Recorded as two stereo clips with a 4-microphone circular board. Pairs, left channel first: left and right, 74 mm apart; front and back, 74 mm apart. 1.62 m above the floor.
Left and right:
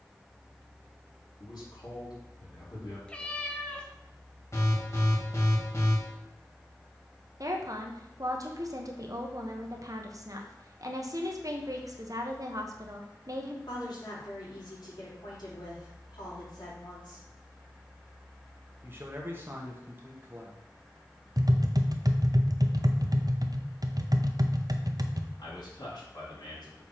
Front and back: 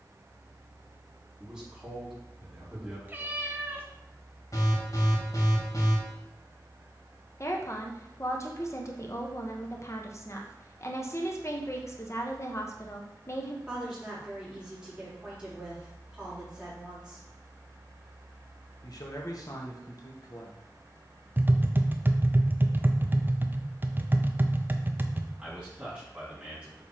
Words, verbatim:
It was called an epidemic. Thereupon, Walter presented the old woman with a pound of snuff, and as soon as Green Breeks was out of the hospital, made him... "Father's not very easy to get acquainted with," Paul had said once. He showed every sign of complete collapse. I was touched by the man's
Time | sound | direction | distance
1.4 | a man speaking | 100° left | 4.5 m
3.1 | a cat meowing | 150° left | 0.9 m
4.5 | an alarm | 40° left | 3 m
7.4 | a woman speaking | 50° right | 1.1 m
13.7 | a woman speaking | 100° left | 4 m
18.8 | a man speaking | 30° right | 1.5 m
21.4 | tapping | 120° right | 0.6 m
25.4 | a man speaking | 105° left | 3.5 m